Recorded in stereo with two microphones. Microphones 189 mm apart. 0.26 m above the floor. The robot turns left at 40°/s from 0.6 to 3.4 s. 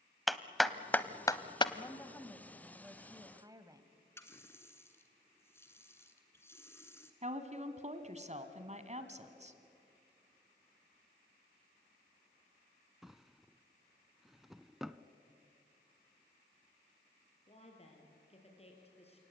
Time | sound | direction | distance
0.3 | a clap | centre (ahead or behind) | 0.9 m
1.8 | a woman speaking | 35° left | 1.6 m
4.2 | a running tap | 10° left (ahead or behind) | 1.9 m
7.2 | a woman speaking | 35° right (ahead or behind) | 1.8 m
13.0 | a drawer | centre (ahead or behind) | 0.6 m
17.5 | a woman speaking | 35° left (ahead or behind) | 4.5 m